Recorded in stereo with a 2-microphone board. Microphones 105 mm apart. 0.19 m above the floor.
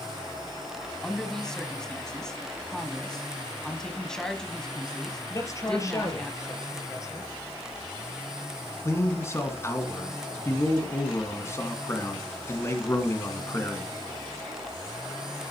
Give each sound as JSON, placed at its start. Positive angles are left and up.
{"t": 1.0, "sound": "a man speaking", "side_deg": 5, "distance_m": 1.1}
{"t": 5.3, "sound": "a man speaking", "side_deg": 30, "distance_m": 3.5}
{"t": 8.8, "sound": "a man speaking", "side_deg": 25, "distance_m": 2.0}